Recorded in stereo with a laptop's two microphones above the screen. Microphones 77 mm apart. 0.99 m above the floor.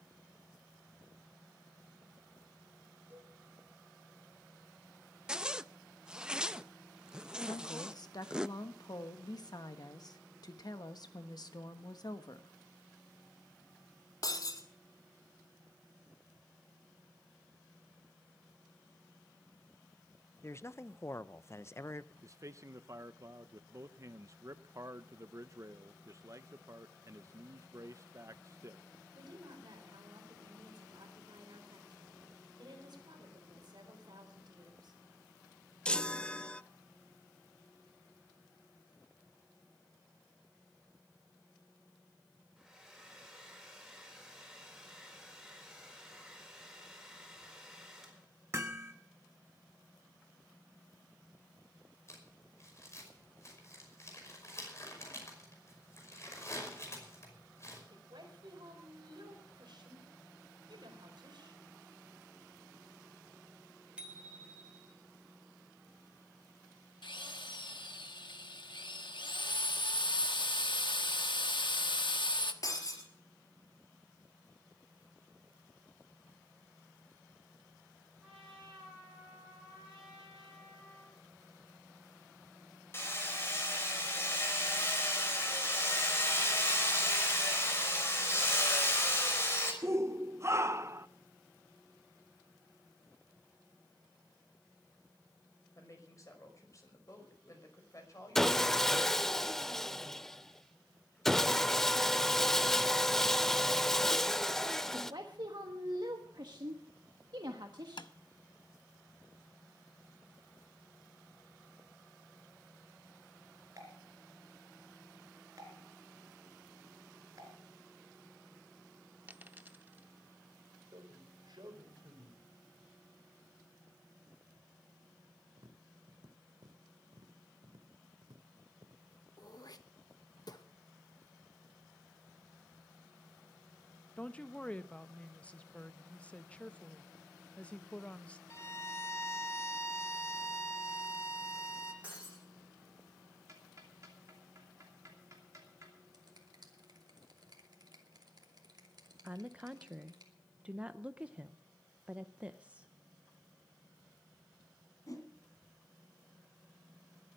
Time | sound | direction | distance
3.1 | a cowbell | 25° right (ahead or behind) | 2.0 m
5.3 | a zipper | 10° right (ahead or behind) | 0.5 m
7.5 | a woman speaking | 60° left (ahead or behind) | 1.2 m
14.2 | breaking glass | 50° left (ahead or behind) | 1.5 m
20.4 | a man speaking | 35° left (ahead or behind) | 0.5 m
22.2 | a man speaking | 40° right (ahead or behind) | 0.7 m
29.1 | a woman speaking | 65° right (ahead or behind) | 4 m
35.9 | a chime | 10° left (ahead or behind) | 0.6 m
42.6 | a hair dryer | 5° right (ahead or behind) | 5.5 m
48.5 | hammering | 35° right (ahead or behind) | 1.2 m
52.1 | crumpling | 35° left (ahead or behind) | 5.5 m
57.9 | a woman speaking | 70° right (ahead or behind) | 4.5 m
64.0 | a bicycle bell | 15° right (ahead or behind) | 3 m
67.0 | a drill | 85° left | 1.1 m
72.6 | breaking glass | 45° left (ahead or behind) | 4 m
78.2 | a trumpet | 10° right (ahead or behind) | 8.5 m
82.9 | hammering | 30° left (ahead or behind) | 4.5 m
89.8 | a shout | 35° right (ahead or behind) | 0.7 m
95.8 | a woman speaking | 40° left (ahead or behind) | 5.5 m
98.3 | sawing | 5° left (ahead or behind) | 0.7 m
104.9 | a woman speaking | 60° right (ahead or behind) | 1.3 m
108.0 | tapping | 70° left (ahead or behind) | 0.6 m
113.8 | a pop | 50° right (ahead or behind) | 2.5 m
119.3 | a dropped coin | 25° right (ahead or behind) | 0.7 m
120.9 | a man speaking | 65° right (ahead or behind) | 4 m
125.6 | tapping | 65° right (ahead or behind) | 1.5 m
129.4 | throat clearing | 55° left (ahead or behind) | 1.0 m
134.2 | a woman speaking | 15° left (ahead or behind) | 0.9 m
138.5 | a violin | 35° left (ahead or behind) | 1.4 m
142.0 | breaking glass | 15° right (ahead or behind) | 8.5 m
143.5 | ticking | 40° right (ahead or behind) | 3 m
146.1 | a finger snap | 60° right (ahead or behind) | 2.5 m
149.2 | a woman speaking | 15° right (ahead or behind) | 0.5 m
155.1 | a whoosh | 45° left (ahead or behind) | 2.5 m